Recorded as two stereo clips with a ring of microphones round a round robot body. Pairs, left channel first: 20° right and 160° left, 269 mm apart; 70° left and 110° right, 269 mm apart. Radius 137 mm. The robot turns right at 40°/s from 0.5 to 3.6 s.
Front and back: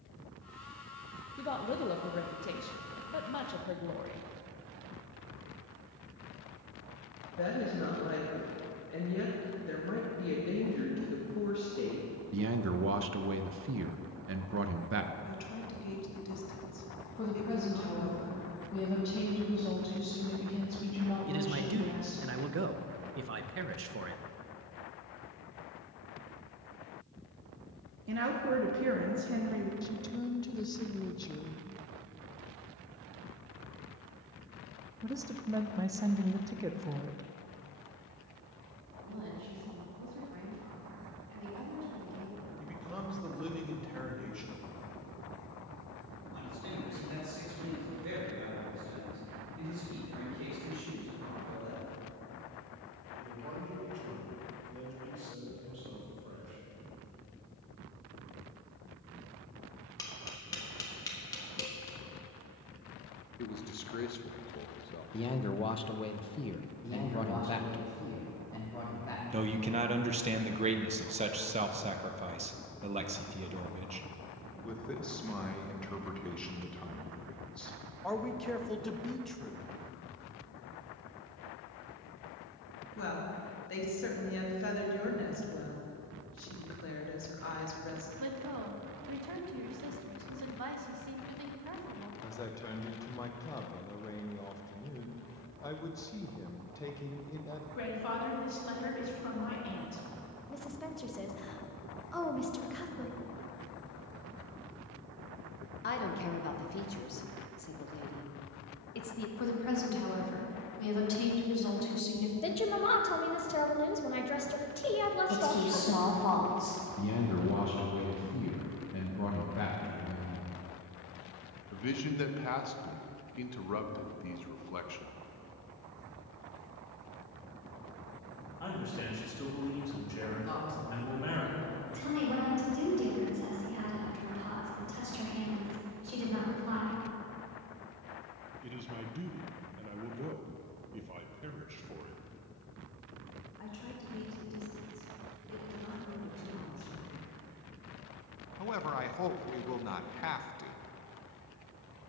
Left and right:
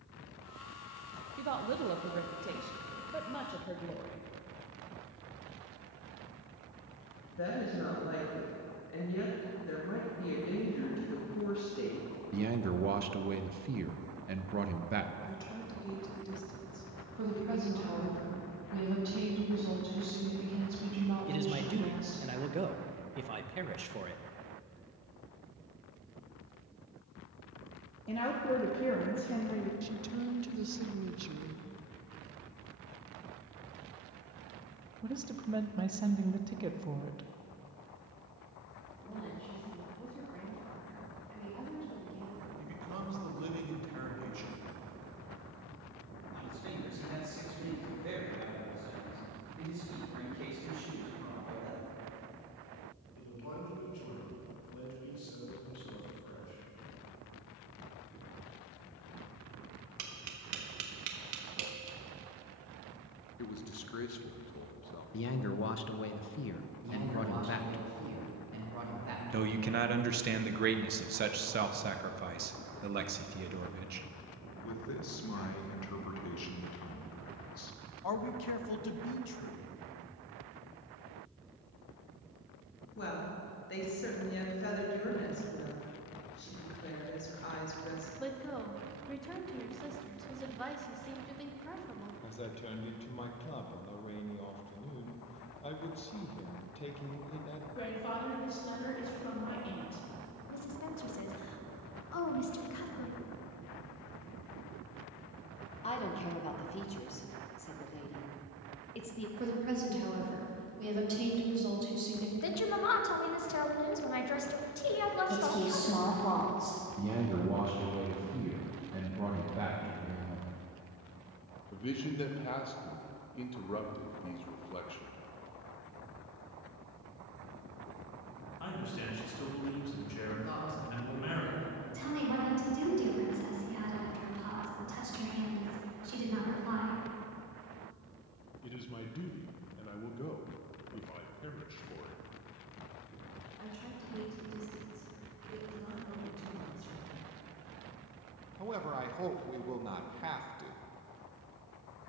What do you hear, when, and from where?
1.4 s a woman speaking: 100° right, 0.6 m; by 4.2 s 10° right, 0.6 m
7.3 s a woman speaking: 25° left, 1.1 m
12.3 s a man speaking: 165° right, 0.6 m
15.2 s a woman speaking: 5° right, 1.9 m
17.1 s a woman speaking: 90° right, 1.3 m
21.3 s a man speaking: 175° right, 0.6 m
28.1 s a woman speaking: 130° left, 0.9 m
29.8 s a woman speaking: 95° right, 0.6 m
35.0 s a woman speaking: 150° right, 0.5 m
39.0 s a woman speaking: 155° left, 2 m
42.6 s a man speaking: 115° right, 1.6 m
46.3 s a man speaking: 160° right, 3.5 m
53.1 s a man speaking: 95° left, 3.5 m
60.0 s tapping: 100° right, 1.3 m
63.4 s a man speaking: 30° left, 0.7 m
65.1 s a man speaking: 45° left, 0.6 m
66.8 s a man speaking: 100° right, 2 m
69.3 s a man speaking: 145° right, 0.6 m
74.6 s a man speaking: 65° left, 1.0 m
78.0 s a man speaking: 65° left, 0.8 m
83.0 s a woman speaking: 20° left, 2.0 m
88.2 s a woman speaking: 155° left, 1.2 m
92.2 s a man speaking: 40° left, 0.8 m
97.8 s a woman speaking: straight ahead, 2 m
100.5 s a woman speaking: 65° left, 1.1 m
105.8 s a woman speaking: 10° left, 1.0 m
109.4 s a woman speaking: 50° right, 2.0 m
112.4 s a woman speaking: 45° left, 0.9 m
115.3 s a woman speaking: 10° right, 1.2 m
117.0 s a man speaking: 45° right, 1.2 m
121.7 s a man speaking: 5° right, 0.9 m
128.6 s a man speaking: 55° left, 2 m
130.4 s a man speaking: 50° left, 3.5 m
131.9 s a woman speaking: 135° right, 4 m
138.6 s a man speaking: 120° left, 0.7 m
143.6 s a woman speaking: 65° right, 1.7 m
148.6 s a man speaking: 40° right, 0.6 m